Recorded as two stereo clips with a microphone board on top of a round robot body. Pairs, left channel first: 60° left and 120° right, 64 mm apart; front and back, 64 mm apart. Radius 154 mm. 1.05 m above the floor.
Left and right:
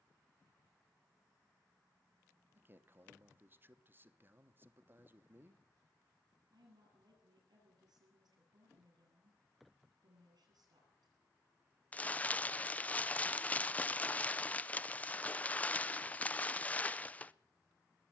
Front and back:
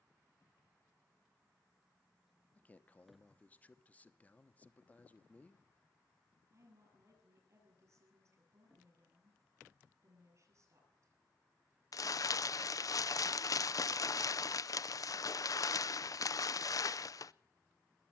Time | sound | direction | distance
2.5 | a man speaking | 65° right | 1.1 m
6.5 | a woman speaking | 140° right | 9 m
11.9 | crumpling | 5° right | 0.6 m